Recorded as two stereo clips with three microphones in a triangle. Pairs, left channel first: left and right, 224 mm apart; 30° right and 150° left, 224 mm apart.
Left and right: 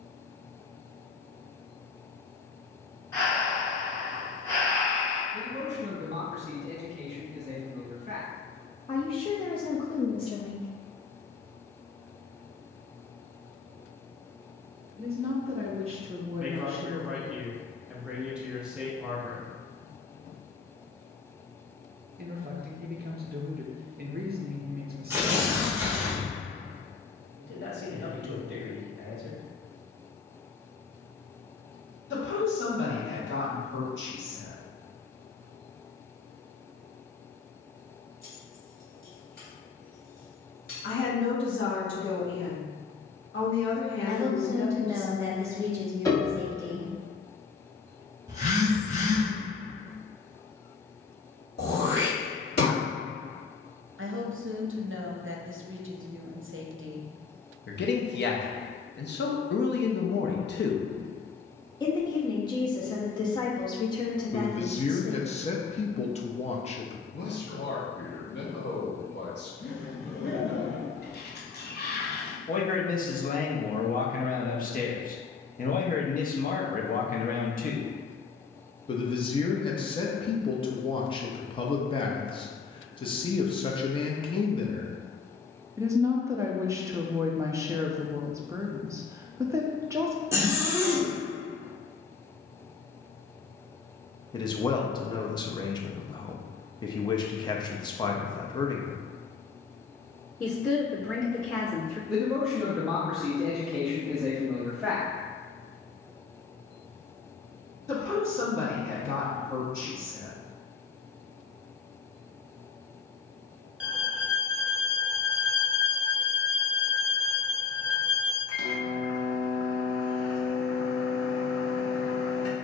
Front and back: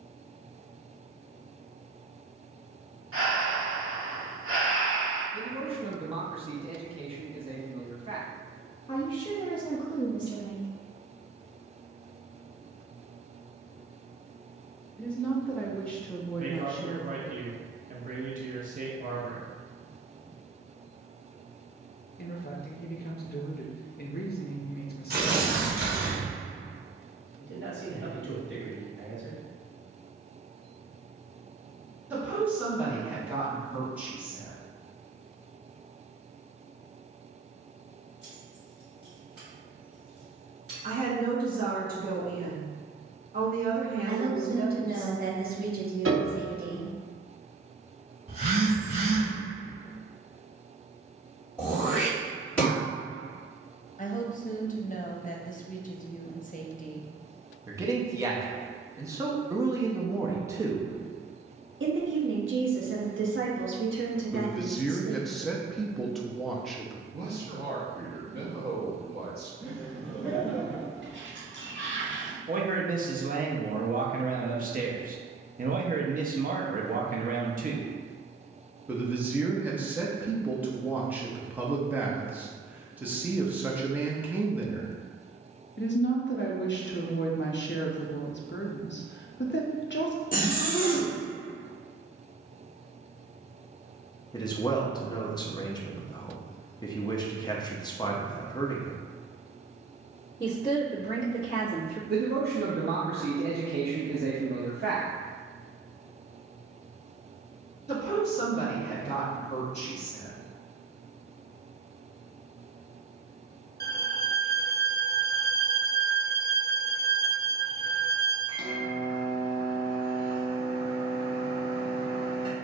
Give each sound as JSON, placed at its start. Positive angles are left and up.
{"t": 3.1, "sound": "breathing", "azimuth_deg": 165, "distance_m": 1.9}
{"t": 5.3, "sound": "a man speaking", "azimuth_deg": -145, "distance_m": 1.0}
{"t": 8.9, "sound": "a woman speaking", "azimuth_deg": 30, "distance_m": 0.5}
{"t": 15.0, "sound": "a woman speaking", "azimuth_deg": -110, "distance_m": 0.7}
{"t": 16.4, "sound": "a man speaking", "azimuth_deg": -175, "distance_m": 0.7}
{"t": 22.2, "sound": "a man speaking", "azimuth_deg": -60, "distance_m": 0.5}
{"t": 25.1, "sound": "tearing paper", "azimuth_deg": -165, "distance_m": 1.1}
{"t": 27.4, "sound": "a man speaking", "azimuth_deg": 125, "distance_m": 1.8}
{"t": 32.1, "sound": "a woman speaking", "azimuth_deg": 65, "distance_m": 1.5}
{"t": 38.2, "sound": "keys jangling", "azimuth_deg": 140, "distance_m": 1.8}
{"t": 40.8, "sound": "a woman speaking", "azimuth_deg": 105, "distance_m": 1.1}
{"t": 44.1, "sound": "a woman speaking", "azimuth_deg": -165, "distance_m": 1.1}
{"t": 46.0, "sound": "a piano", "azimuth_deg": 165, "distance_m": 0.7}
{"t": 48.3, "sound": "a phone buzzing", "azimuth_deg": -165, "distance_m": 1.6}
{"t": 51.6, "sound": "throat clearing", "azimuth_deg": 50, "distance_m": 1.9}
{"t": 54.0, "sound": "a woman speaking", "azimuth_deg": -80, "distance_m": 0.6}
{"t": 57.7, "sound": "a man speaking", "azimuth_deg": 80, "distance_m": 0.7}
{"t": 61.8, "sound": "a woman speaking", "azimuth_deg": 155, "distance_m": 0.7}
{"t": 64.3, "sound": "a man speaking", "azimuth_deg": 55, "distance_m": 0.6}
{"t": 67.1, "sound": "a man speaking", "azimuth_deg": 120, "distance_m": 0.8}
{"t": 69.6, "sound": "laughter", "azimuth_deg": 55, "distance_m": 1.2}
{"t": 71.0, "sound": "a sliding door", "azimuth_deg": 130, "distance_m": 0.7}
{"t": 72.5, "sound": "a man speaking", "azimuth_deg": 120, "distance_m": 0.6}
{"t": 78.9, "sound": "a man speaking", "azimuth_deg": 80, "distance_m": 0.6}
{"t": 85.8, "sound": "a woman speaking", "azimuth_deg": -15, "distance_m": 0.6}
{"t": 90.3, "sound": "a zipper", "azimuth_deg": -20, "distance_m": 0.7}
{"t": 94.3, "sound": "a man speaking", "azimuth_deg": 30, "distance_m": 0.6}
{"t": 100.4, "sound": "a woman speaking", "azimuth_deg": 35, "distance_m": 1.6}
{"t": 102.1, "sound": "a man speaking", "azimuth_deg": -175, "distance_m": 0.6}
{"t": 107.9, "sound": "a woman speaking", "azimuth_deg": 20, "distance_m": 1.4}
{"t": 113.8, "sound": "a violin", "azimuth_deg": -175, "distance_m": 0.9}
{"t": 118.5, "sound": "a microwave", "azimuth_deg": 85, "distance_m": 0.7}